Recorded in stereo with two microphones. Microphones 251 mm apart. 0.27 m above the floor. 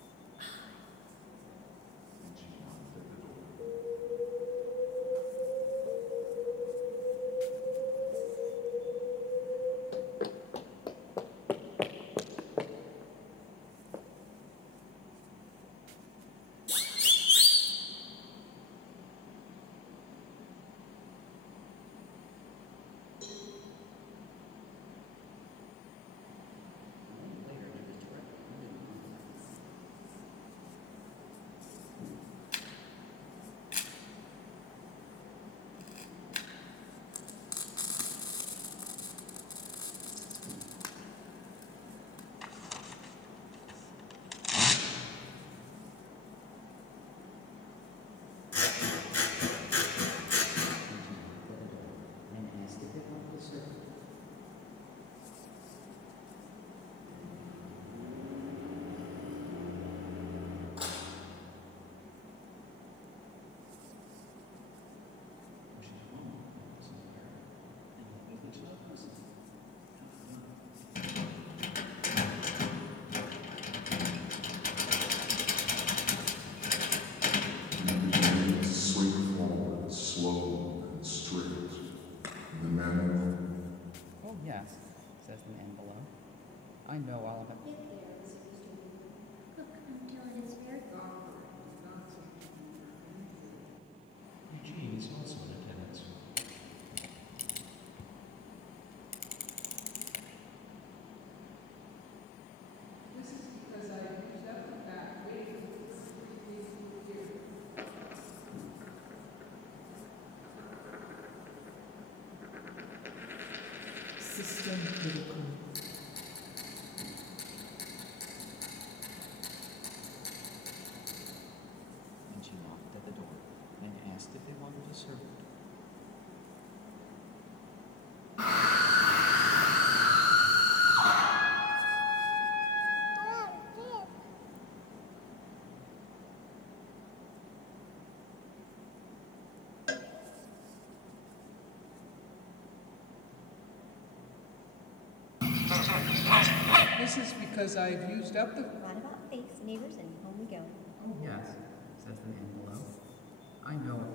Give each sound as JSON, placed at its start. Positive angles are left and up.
{"t": 0.4, "sound": "whispering", "side_deg": -30, "distance_m": 1.2}
{"t": 2.2, "sound": "a man speaking", "side_deg": 0, "distance_m": 9.0}
{"t": 3.6, "sound": "an alarm", "side_deg": 60, "distance_m": 8.5}
{"t": 9.9, "sound": "running footsteps", "side_deg": 50, "distance_m": 0.6}
{"t": 16.7, "sound": "a siren", "side_deg": 45, "distance_m": 3.5}
{"t": 23.2, "sound": "a cowbell", "side_deg": 55, "distance_m": 8.0}
{"t": 27.1, "sound": "a man speaking", "side_deg": -35, "distance_m": 4.0}
{"t": 32.5, "sound": "a camera shutter", "side_deg": 30, "distance_m": 1.4}
{"t": 37.1, "sound": "frying", "side_deg": 15, "distance_m": 1.9}
{"t": 42.4, "sound": "tearing paper", "side_deg": 0, "distance_m": 1.8}
{"t": 48.5, "sound": "scissors", "side_deg": 75, "distance_m": 2.5}
{"t": 50.9, "sound": "a man speaking", "side_deg": 30, "distance_m": 4.5}
{"t": 57.1, "sound": "a microwave", "side_deg": -55, "distance_m": 5.5}
{"t": 60.8, "sound": "dishes clattering", "side_deg": -25, "distance_m": 6.0}
{"t": 65.7, "sound": "a man speaking", "side_deg": -45, "distance_m": 6.0}
{"t": 71.0, "sound": "a rattle", "side_deg": 35, "distance_m": 1.4}
{"t": 77.8, "sound": "a man speaking", "side_deg": -20, "distance_m": 10.0}
{"t": 82.2, "sound": "chopping", "side_deg": -10, "distance_m": 4.5}
{"t": 84.2, "sound": "a man speaking", "side_deg": -30, "distance_m": 1.0}
{"t": 87.6, "sound": "a woman speaking", "side_deg": -20, "distance_m": 8.0}
{"t": 89.5, "sound": "a woman speaking", "side_deg": -55, "distance_m": 4.5}
{"t": 90.9, "sound": "a woman speaking", "side_deg": -50, "distance_m": 9.0}
{"t": 94.5, "sound": "a man speaking", "side_deg": 70, "distance_m": 7.5}
{"t": 96.4, "sound": "a camera shutter", "side_deg": 35, "distance_m": 1.5}
{"t": 103.1, "sound": "a woman speaking", "side_deg": 40, "distance_m": 9.0}
{"t": 107.8, "sound": "a dropped coin", "side_deg": -10, "distance_m": 1.5}
{"t": 114.2, "sound": "a woman speaking", "side_deg": 60, "distance_m": 2.5}
{"t": 115.8, "sound": "ticking", "side_deg": 40, "distance_m": 8.0}
{"t": 122.3, "sound": "a man speaking", "side_deg": 25, "distance_m": 1.8}
{"t": 128.4, "sound": "a scream", "side_deg": 65, "distance_m": 7.5}
{"t": 131.2, "sound": "a trumpet", "side_deg": 10, "distance_m": 6.5}
{"t": 133.2, "sound": "a child speaking", "side_deg": -20, "distance_m": 0.6}
{"t": 139.9, "sound": "a cowbell", "side_deg": -50, "distance_m": 0.7}
{"t": 145.4, "sound": "a bird", "side_deg": -15, "distance_m": 1.2}
{"t": 147.0, "sound": "a woman speaking", "side_deg": 40, "distance_m": 1.5}
{"t": 148.8, "sound": "a woman speaking", "side_deg": 30, "distance_m": 1.3}
{"t": 151.0, "sound": "a man speaking", "side_deg": -60, "distance_m": 3.0}